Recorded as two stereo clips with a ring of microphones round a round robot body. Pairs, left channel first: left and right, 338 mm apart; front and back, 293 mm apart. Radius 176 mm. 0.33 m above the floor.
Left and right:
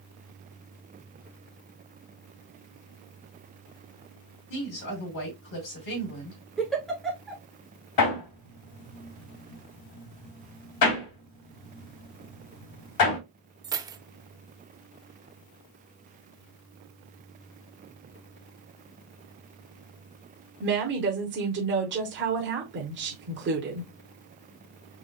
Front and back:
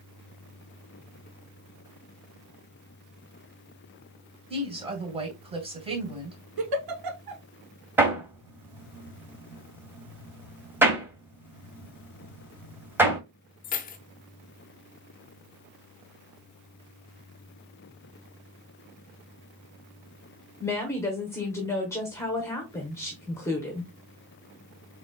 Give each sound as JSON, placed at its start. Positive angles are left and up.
{"t": 4.5, "sound": "a woman speaking", "azimuth_deg": 110, "distance_m": 2.5}
{"t": 6.6, "sound": "a giggle", "azimuth_deg": 180, "distance_m": 0.9}
{"t": 8.0, "sound": "hammering", "azimuth_deg": 100, "distance_m": 2.5}
{"t": 13.6, "sound": "keys jangling", "azimuth_deg": -20, "distance_m": 0.5}
{"t": 20.6, "sound": "a woman speaking", "azimuth_deg": -75, "distance_m": 1.1}